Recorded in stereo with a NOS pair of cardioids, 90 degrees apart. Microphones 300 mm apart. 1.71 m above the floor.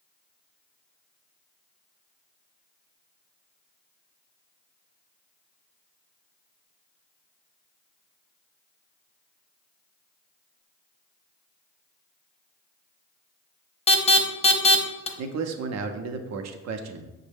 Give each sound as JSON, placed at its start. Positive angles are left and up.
{"t": 13.9, "sound": "an alarm", "azimuth_deg": 20, "distance_m": 0.6}
{"t": 15.2, "sound": "a man speaking", "azimuth_deg": -65, "distance_m": 0.6}